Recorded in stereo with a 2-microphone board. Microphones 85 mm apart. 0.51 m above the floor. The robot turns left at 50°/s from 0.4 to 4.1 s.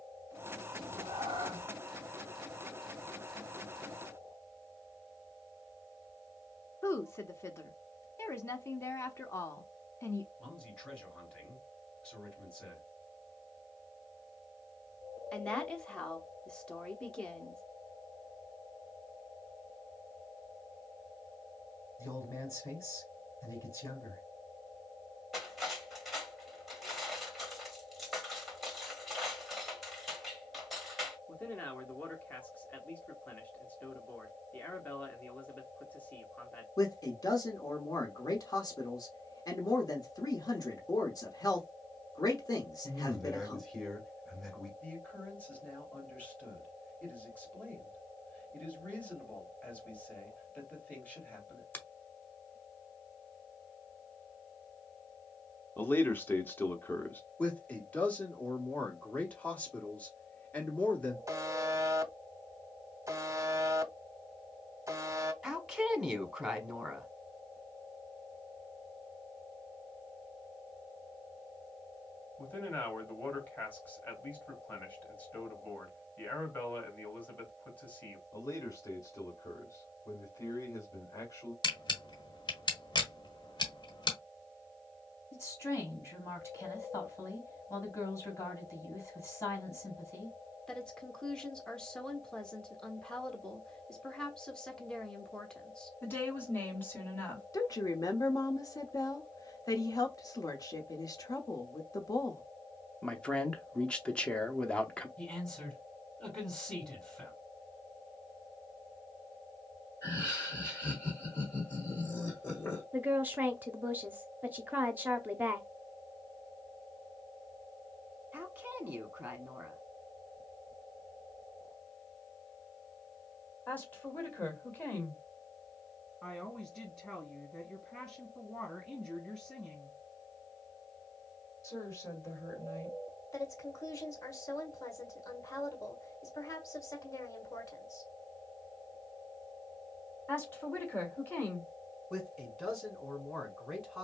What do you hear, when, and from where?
0.7 s a cat meowing: 75° right, 1.0 m; by 1.6 s 120° right, 1.0 m
6.8 s a woman speaking: 35° left (ahead or behind), 0.8 m
10.4 s a man speaking: 15° left (ahead or behind), 3 m
15.3 s a woman speaking: 15° left (ahead or behind), 0.9 m
22.0 s a man speaking: 40° left (ahead or behind), 3 m
25.3 s cutlery clinking: centre (ahead or behind), 1.5 m
31.3 s a man speaking: 20° left (ahead or behind), 1.0 m
36.8 s a man speaking: 50° left (ahead or behind), 1.0 m
42.8 s a man speaking: 5° left (ahead or behind), 2.5 m
44.8 s a man speaking: 20° left (ahead or behind), 2.5 m
51.7 s a finger snap: 20° left (ahead or behind), 0.8 m
55.8 s a man speaking: 25° left (ahead or behind), 0.9 m
57.4 s a man speaking: 20° left (ahead or behind), 1.4 m
61.3 s a buzzer: 35° right (ahead or behind), 0.6 m
65.4 s a woman speaking: 5° right (ahead or behind), 1.3 m
72.4 s a man speaking: 20° left (ahead or behind), 2.5 m
78.3 s a man speaking: 40° left (ahead or behind), 1.9 m
81.6 s a camera shutter: 65° left (ahead or behind), 1.3 m
85.3 s a woman speaking: 30° left (ahead or behind), 3 m
90.7 s a woman speaking: 10° left (ahead or behind), 1.3 m
96.0 s a woman speaking: 25° left (ahead or behind), 1.9 m
97.5 s a woman speaking: 45° left (ahead or behind), 0.9 m
103.0 s a man speaking: 15° left (ahead or behind), 0.7 m
105.2 s a man speaking: 10° left (ahead or behind), 2.5 m
110.0 s laughter: 25° left (ahead or behind), 2.5 m
112.9 s a woman speaking: 20° right (ahead or behind), 0.7 m
118.3 s a woman speaking: 20° right (ahead or behind), 1.1 m
123.7 s a woman speaking: 25° left (ahead or behind), 2.5 m
126.2 s a woman speaking: 10° left (ahead or behind), 2.5 m
131.6 s a woman speaking: 35° left (ahead or behind), 2.5 m
133.3 s a woman speaking: 40° left (ahead or behind), 1.4 m
140.3 s a woman speaking: 25° left (ahead or behind), 1.9 m
142.1 s a man speaking: 5° left (ahead or behind), 2 m